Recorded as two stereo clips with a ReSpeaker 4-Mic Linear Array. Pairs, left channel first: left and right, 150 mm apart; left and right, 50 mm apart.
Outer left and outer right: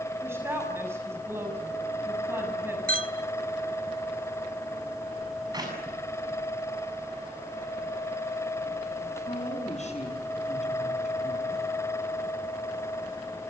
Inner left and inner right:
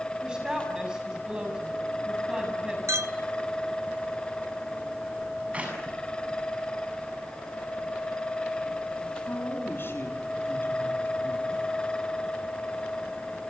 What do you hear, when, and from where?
0.2 s a woman speaking: 15° right (ahead or behind), 7 m
2.9 s a clink: 70° right (ahead or behind), 1.2 m
5.5 s a clap: 25° right (ahead or behind), 8 m
9.3 s a woman speaking: 50° left (ahead or behind), 7.5 m